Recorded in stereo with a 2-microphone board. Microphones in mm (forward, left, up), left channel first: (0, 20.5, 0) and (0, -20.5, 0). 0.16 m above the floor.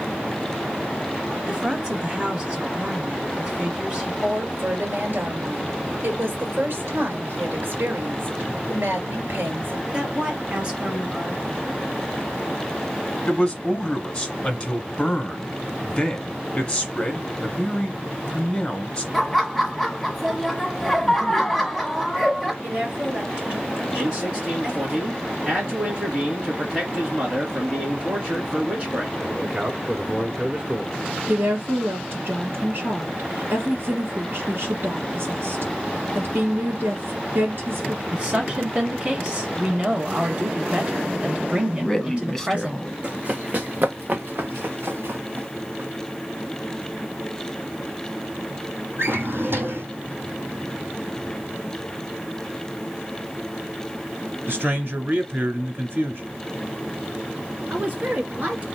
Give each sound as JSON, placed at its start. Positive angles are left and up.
{"t": 1.5, "sound": "a woman speaking", "side_deg": -20, "distance_m": 1.1}
{"t": 4.2, "sound": "a woman speaking", "side_deg": -50, "distance_m": 3.0}
{"t": 9.9, "sound": "a woman speaking", "side_deg": -25, "distance_m": 3.0}
{"t": 13.3, "sound": "a man speaking", "side_deg": 25, "distance_m": 1.4}
{"t": 19.1, "sound": "laughter", "side_deg": 5, "distance_m": 1.3}
{"t": 22.6, "sound": "a woman speaking", "side_deg": -25, "distance_m": 3.0}
{"t": 23.9, "sound": "a man speaking", "side_deg": -30, "distance_m": 1.8}
{"t": 29.2, "sound": "a man speaking", "side_deg": -30, "distance_m": 1.2}
{"t": 31.3, "sound": "a woman speaking", "side_deg": -50, "distance_m": 2.0}
{"t": 38.1, "sound": "a woman speaking", "side_deg": -25, "distance_m": 1.2}
{"t": 41.7, "sound": "a man speaking", "side_deg": 15, "distance_m": 1.0}
{"t": 43.0, "sound": "running footsteps", "side_deg": -25, "distance_m": 0.7}
{"t": 49.0, "sound": "a drawer", "side_deg": -75, "distance_m": 1.4}
{"t": 54.5, "sound": "a man speaking", "side_deg": -55, "distance_m": 1.7}
{"t": 57.7, "sound": "a woman speaking", "side_deg": -35, "distance_m": 2.5}